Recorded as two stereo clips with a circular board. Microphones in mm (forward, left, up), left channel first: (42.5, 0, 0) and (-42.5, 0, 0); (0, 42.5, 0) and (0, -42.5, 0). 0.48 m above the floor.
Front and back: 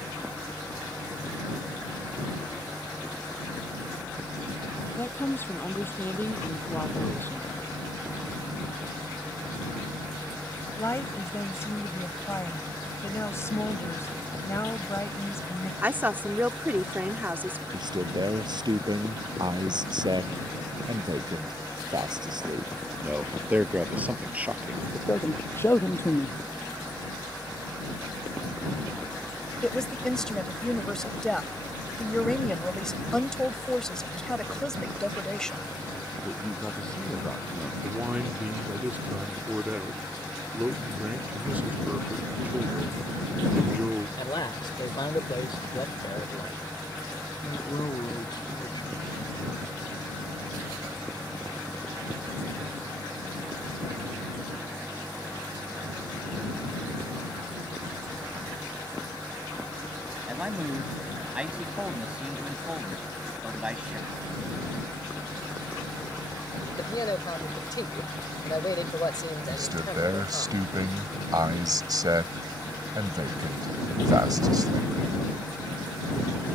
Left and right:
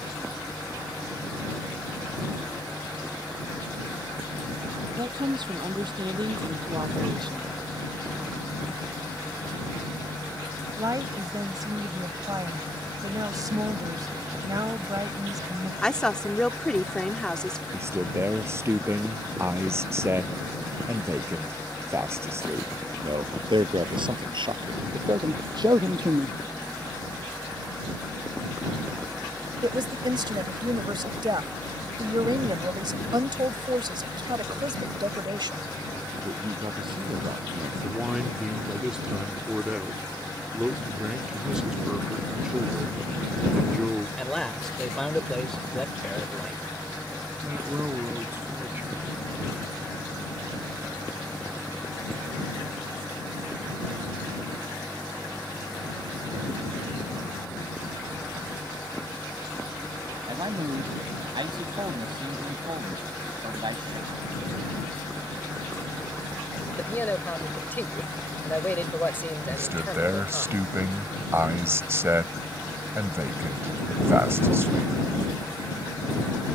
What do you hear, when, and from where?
5.0 s a woman speaking: 65° right
10.8 s a woman speaking: 55° right
15.8 s a woman speaking: 155° left
17.7 s a man speaking: 150° right
23.0 s a man speaking: 105° right
25.1 s a man speaking: 60° right
29.6 s a woman speaking: 80° right
36.2 s a man speaking: 80° right
37.8 s a man speaking: 155° right
44.2 s a man speaking: 5° left
47.4 s a man speaking: 30° right
60.3 s a man speaking: 105° right
66.8 s a man speaking: 25° left
69.5 s a man speaking: 150° right